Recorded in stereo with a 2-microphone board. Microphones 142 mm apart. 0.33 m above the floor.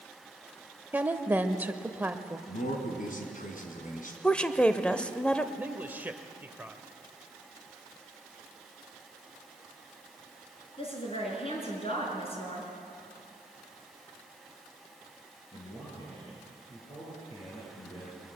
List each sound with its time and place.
0.9 s a woman speaking: 10° right (ahead or behind), 1.0 m
2.5 s a man speaking: 70° left (ahead or behind), 3 m
4.2 s a woman speaking: 10° left (ahead or behind), 0.8 m
5.5 s a man speaking: 10° right (ahead or behind), 0.9 m
10.8 s a woman speaking: 40° left (ahead or behind), 4.5 m
15.5 s a man speaking: 35° left (ahead or behind), 6 m